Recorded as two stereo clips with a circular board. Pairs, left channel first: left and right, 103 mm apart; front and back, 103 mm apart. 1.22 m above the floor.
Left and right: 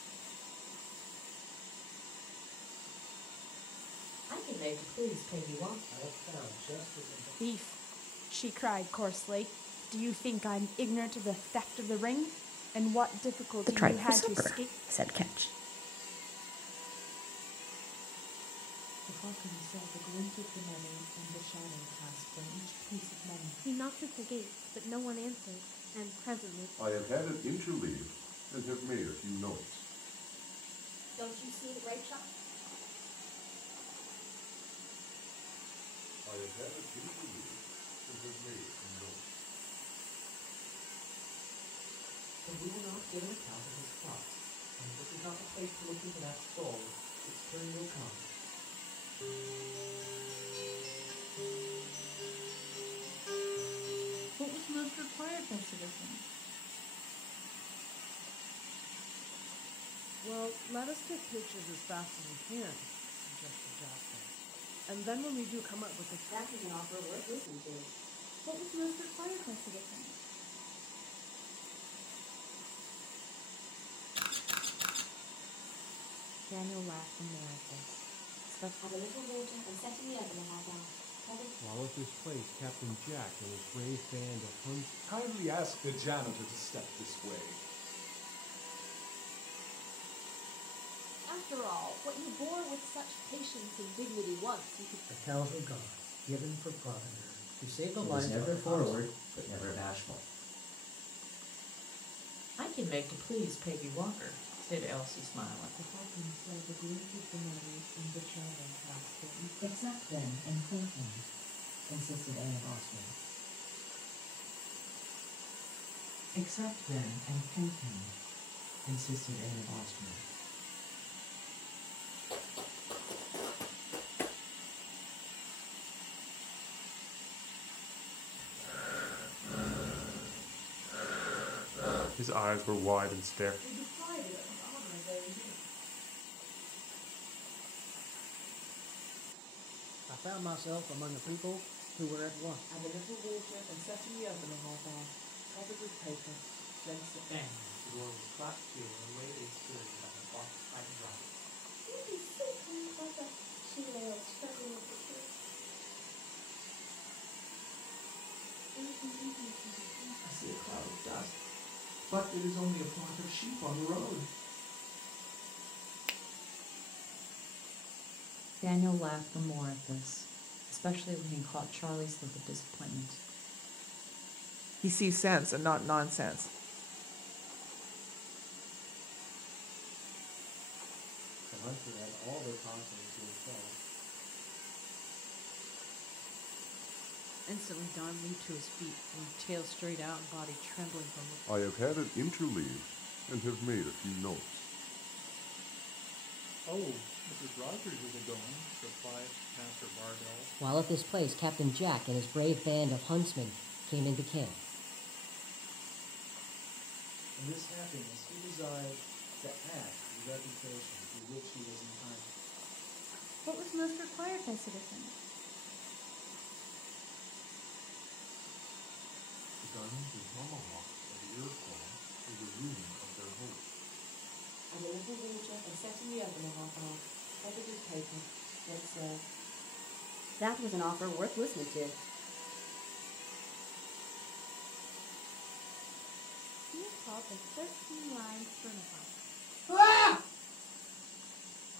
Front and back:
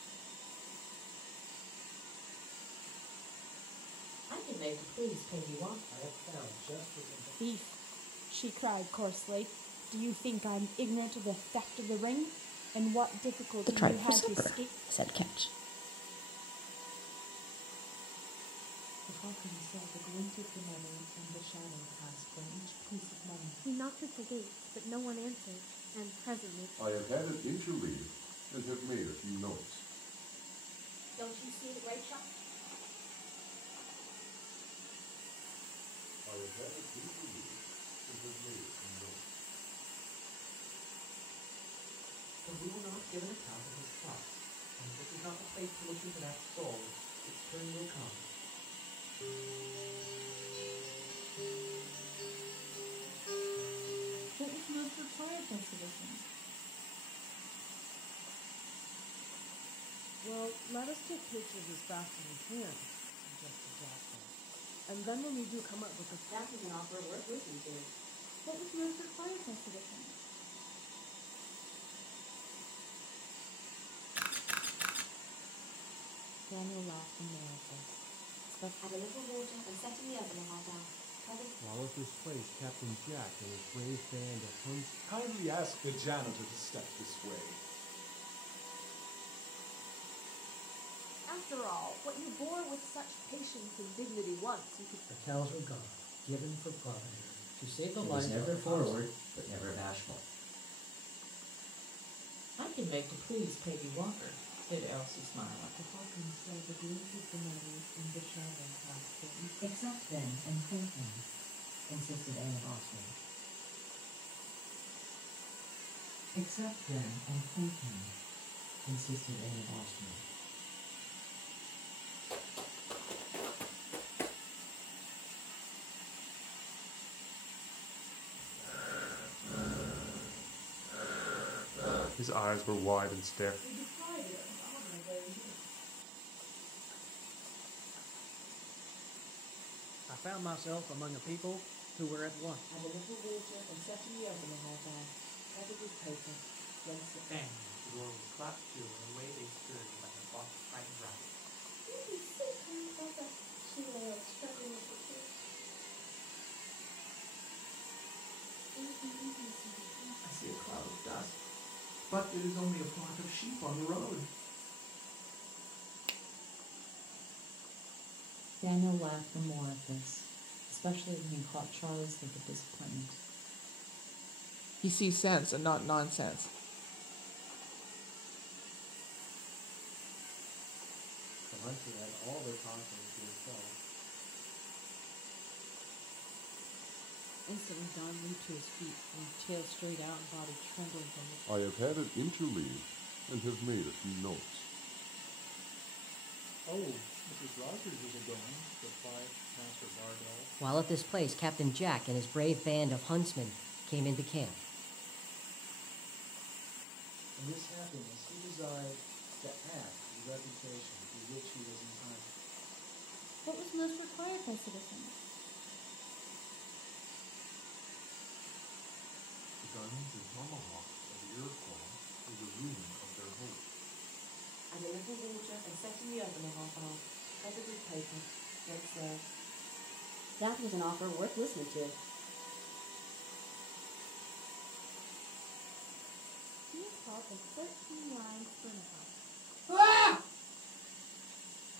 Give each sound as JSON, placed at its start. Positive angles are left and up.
{"t": 4.3, "sound": "a woman speaking", "azimuth_deg": -150, "distance_m": 5.5}
{"t": 5.9, "sound": "a man speaking", "azimuth_deg": -125, "distance_m": 5.0}
{"t": 7.4, "sound": "a woman speaking", "azimuth_deg": 175, "distance_m": 0.6}
{"t": 13.7, "sound": "a woman speaking", "azimuth_deg": -25, "distance_m": 0.5}
{"t": 19.1, "sound": "a woman speaking", "azimuth_deg": 40, "distance_m": 1.2}
{"t": 23.6, "sound": "a woman speaking", "azimuth_deg": -160, "distance_m": 0.5}
{"t": 26.8, "sound": "a man speaking", "azimuth_deg": -150, "distance_m": 2.5}
{"t": 31.2, "sound": "a woman speaking", "azimuth_deg": -145, "distance_m": 5.5}
{"t": 36.2, "sound": "a man speaking", "azimuth_deg": -165, "distance_m": 4.0}
{"t": 42.5, "sound": "a man speaking", "azimuth_deg": -115, "distance_m": 5.5}
{"t": 49.2, "sound": "a guitar", "azimuth_deg": -5, "distance_m": 1.9}
{"t": 54.4, "sound": "a woman speaking", "azimuth_deg": 175, "distance_m": 1.4}
{"t": 60.2, "sound": "a woman speaking", "azimuth_deg": -10, "distance_m": 0.6}
{"t": 66.3, "sound": "a woman speaking", "azimuth_deg": -135, "distance_m": 3.5}
{"t": 68.5, "sound": "a woman speaking", "azimuth_deg": -40, "distance_m": 1.2}
{"t": 74.2, "sound": "a camera shutter", "azimuth_deg": -105, "distance_m": 0.8}
{"t": 76.5, "sound": "a woman speaking", "azimuth_deg": -25, "distance_m": 0.9}
{"t": 78.8, "sound": "a woman speaking", "azimuth_deg": 115, "distance_m": 4.0}
{"t": 81.6, "sound": "a man speaking", "azimuth_deg": 145, "distance_m": 0.7}
{"t": 85.1, "sound": "a man speaking", "azimuth_deg": -140, "distance_m": 1.4}
{"t": 91.3, "sound": "a woman speaking", "azimuth_deg": -55, "distance_m": 1.3}
{"t": 95.1, "sound": "a man speaking", "azimuth_deg": -35, "distance_m": 1.7}
{"t": 98.0, "sound": "a man speaking", "azimuth_deg": 145, "distance_m": 1.7}
{"t": 102.6, "sound": "a woman speaking", "azimuth_deg": 175, "distance_m": 2.5}
{"t": 105.8, "sound": "a woman speaking", "azimuth_deg": -90, "distance_m": 2.0}
{"t": 109.6, "sound": "a woman speaking", "azimuth_deg": -105, "distance_m": 3.0}
{"t": 116.3, "sound": "a woman speaking", "azimuth_deg": 180, "distance_m": 5.5}
{"t": 122.3, "sound": "footsteps", "azimuth_deg": 90, "distance_m": 2.0}
{"t": 128.4, "sound": "breathing", "azimuth_deg": 180, "distance_m": 4.0}
{"t": 132.2, "sound": "a man speaking", "azimuth_deg": -40, "distance_m": 0.8}
{"t": 133.6, "sound": "a woman speaking", "azimuth_deg": -160, "distance_m": 3.5}
{"t": 140.1, "sound": "a man speaking", "azimuth_deg": -100, "distance_m": 0.5}
{"t": 142.7, "sound": "a woman speaking", "azimuth_deg": 10, "distance_m": 2.0}
{"t": 147.3, "sound": "a man speaking", "azimuth_deg": -110, "distance_m": 2.5}
{"t": 151.9, "sound": "a woman speaking", "azimuth_deg": -135, "distance_m": 5.0}
{"t": 158.7, "sound": "a woman speaking", "azimuth_deg": -145, "distance_m": 5.0}
{"t": 160.2, "sound": "a man speaking", "azimuth_deg": -65, "distance_m": 2.5}
{"t": 166.1, "sound": "a finger snap", "azimuth_deg": -165, "distance_m": 0.6}
{"t": 168.6, "sound": "a woman speaking", "azimuth_deg": 175, "distance_m": 1.3}
{"t": 174.8, "sound": "a woman speaking", "azimuth_deg": -25, "distance_m": 0.5}
{"t": 181.5, "sound": "a man speaking", "azimuth_deg": -60, "distance_m": 1.7}
{"t": 187.5, "sound": "a woman speaking", "azimuth_deg": 5, "distance_m": 0.8}
{"t": 191.5, "sound": "a man speaking", "azimuth_deg": 155, "distance_m": 0.6}
{"t": 196.7, "sound": "a man speaking", "azimuth_deg": 20, "distance_m": 1.3}
{"t": 200.6, "sound": "a man speaking", "azimuth_deg": -85, "distance_m": 0.7}
{"t": 207.4, "sound": "a man speaking", "azimuth_deg": 145, "distance_m": 1.9}
{"t": 213.5, "sound": "a woman speaking", "azimuth_deg": -25, "distance_m": 1.2}
{"t": 219.6, "sound": "a man speaking", "azimuth_deg": -60, "distance_m": 2.0}
{"t": 224.7, "sound": "a woman speaking", "azimuth_deg": -105, "distance_m": 2.5}
{"t": 230.4, "sound": "a woman speaking", "azimuth_deg": -160, "distance_m": 1.2}
{"t": 236.7, "sound": "a woman speaking", "azimuth_deg": -175, "distance_m": 0.9}
{"t": 239.7, "sound": "a scream", "azimuth_deg": 145, "distance_m": 3.0}